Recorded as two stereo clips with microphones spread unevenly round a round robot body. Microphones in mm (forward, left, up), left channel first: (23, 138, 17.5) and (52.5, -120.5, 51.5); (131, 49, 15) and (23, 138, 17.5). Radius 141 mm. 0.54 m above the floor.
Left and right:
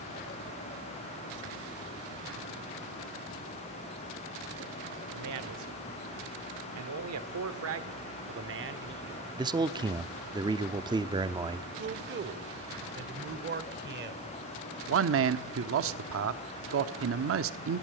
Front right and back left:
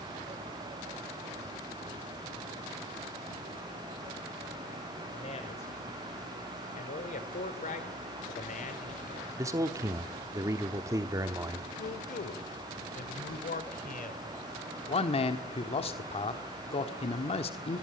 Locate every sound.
5.1 s a man speaking: 95° right, 2.5 m; by 9.3 s 30° right, 2 m
9.4 s a man speaking: 160° right, 0.8 m
11.8 s a man speaking: 35° right, 1.8 m
14.9 s a man speaking: 70° right, 1.3 m